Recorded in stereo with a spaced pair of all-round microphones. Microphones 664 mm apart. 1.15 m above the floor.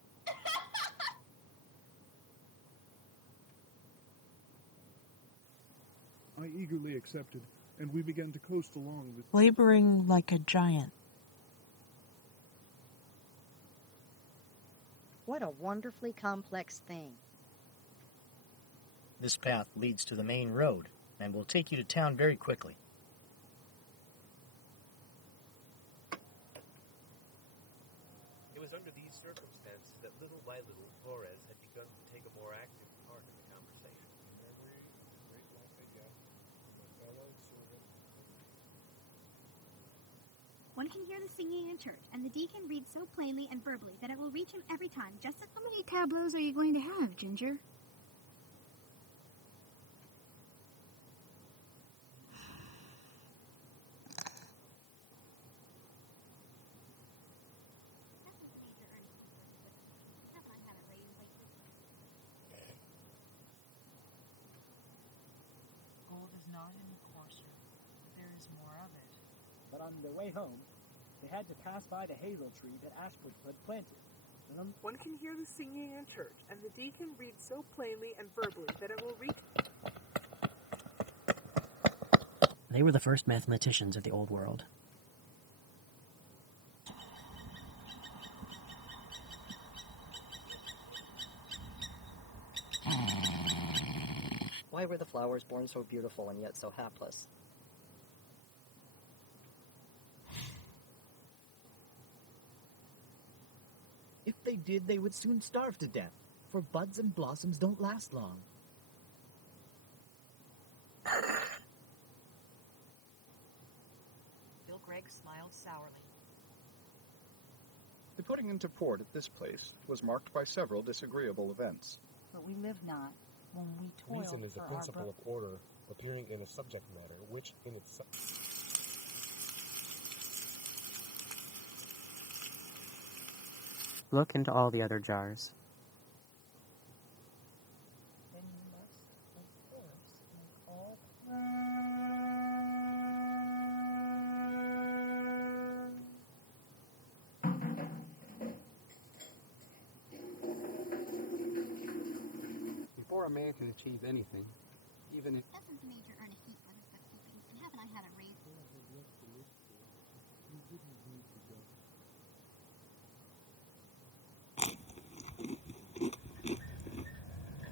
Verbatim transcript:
I eagerly accepted, and we began to coast along with... laboring like a giant. What a wonderfully complex thing. This path leads to the main road, and will take you to town very quickly. It was under these circumstances that little by little Torres had begun to take a more active part in the conversation. Memory, great life I got from my fellow servant. One can hear the singing in church, and the deacon reads so plainly and verbally that it will reach him every time, just as... How many tableaus are you going to have, Ginger? Not in the courser, but there is more of it. But on their way home, they had to pass by the hazel tree that Ashford had planted. Um, One can hear the singing in church, and the deacon reads so plainly and verbally that it will reach... They were the first mathematicians of the Old World. Why were the flowers born so beautiful and yet so hapless? If they did, they would soon starve to death, for buds and blossoms don't last long. Bill Gregg smiled sourly. The putting into port at this place was marked by several disagreeable events. But we live not. When we toil Reason is the principle of order appearing in a subject matter, which in itself... Look into all the other jars. Then you must, of course, make all... Before a man can achieve anything, even if... Doesn't the Major earn a heap for his bookkeeping, and haven't I had a raise?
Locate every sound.
0.3 s laughter: 30° left (ahead or behind)
6.4 s a man speaking: 15° right (ahead or behind)
9.3 s a woman speaking: 40° left (ahead or behind)
15.3 s a woman speaking: centre (ahead or behind)
19.2 s a man speaking: 55° left (ahead or behind)
26.1 s a pop: 70° right (ahead or behind)
28.5 s a man speaking: 70° right (ahead or behind)
34.2 s a man speaking: 65° left (ahead or behind)
40.8 s a woman speaking: 30° right (ahead or behind)
45.6 s a woman speaking: 25° right (ahead or behind)
52.1 s a whoosh: 35° right (ahead or behind)
54.1 s crushing: 40° left (ahead or behind)
58.2 s a woman speaking: 90° left
62.4 s cutlery clinking: 60° left (ahead or behind)
66.1 s a woman speaking: 55° left (ahead or behind)
69.7 s a man speaking: 50° left (ahead or behind)
74.8 s a woman speaking: 5° left (ahead or behind)
78.4 s footsteps: 50° right (ahead or behind); by 82.6 s 55° right (ahead or behind)
82.7 s a man speaking: 45° right (ahead or behind)
86.9 s a bird: 35° right (ahead or behind)
92.8 s a drill: 40° left (ahead or behind)
94.7 s a man speaking: 70° left (ahead or behind)
100.2 s a whoosh: 85° left
104.3 s a man speaking: 75° right (ahead or behind)
111.0 s dishes clattering: 55° right (ahead or behind)
114.7 s a man speaking: 40° right (ahead or behind)
118.2 s a man speaking: 70° right (ahead or behind)
122.3 s a woman speaking: 45° left (ahead or behind)
124.1 s a man speaking: 10° right (ahead or behind)
128.1 s frying: 60° right (ahead or behind)
134.1 s a man speaking: 5° left (ahead or behind)
138.3 s a woman speaking: 70° left (ahead or behind)
141.2 s a flute: 50° left (ahead or behind)
147.4 s a running tap: 15° left (ahead or behind)
153.0 s a man speaking: 65° left (ahead or behind)
155.5 s a woman speaking: 35° right (ahead or behind)
158.4 s a man speaking: 15° right (ahead or behind)
164.6 s chewing: 10° left (ahead or behind)
166.2 s a sliding door: 70° left (ahead or behind)